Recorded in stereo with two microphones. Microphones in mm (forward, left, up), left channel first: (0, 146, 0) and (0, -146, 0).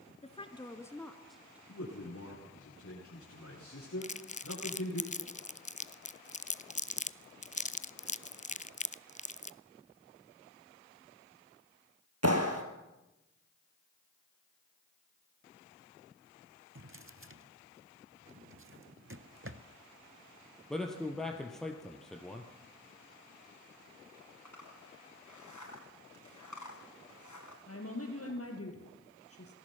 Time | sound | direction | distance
0.2 | a woman speaking | 20° left (ahead or behind) | 1.3 m
1.7 | a man speaking | 55° left (ahead or behind) | 9.5 m
4.0 | crumpling | 25° left (ahead or behind) | 0.6 m
12.2 | a clap | 60° right (ahead or behind) | 2.5 m
16.8 | a drawer | 45° right (ahead or behind) | 1.0 m
20.7 | a man speaking | centre (ahead or behind) | 2.5 m
24.4 | a zipper | 85° left | 5.5 m
27.7 | a woman speaking | 50° left (ahead or behind) | 3 m